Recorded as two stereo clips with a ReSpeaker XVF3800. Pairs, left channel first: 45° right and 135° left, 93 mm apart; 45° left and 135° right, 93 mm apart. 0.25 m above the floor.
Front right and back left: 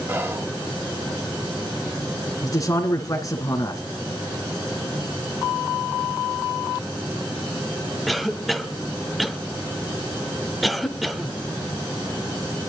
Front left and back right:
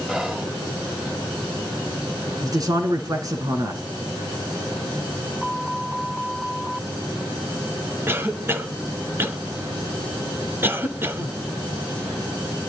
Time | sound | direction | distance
0.1 | whispering | 150° left | 1.2 m
2.4 | a man speaking | 90° right | 3.5 m
8.1 | a cough | 135° right | 1.5 m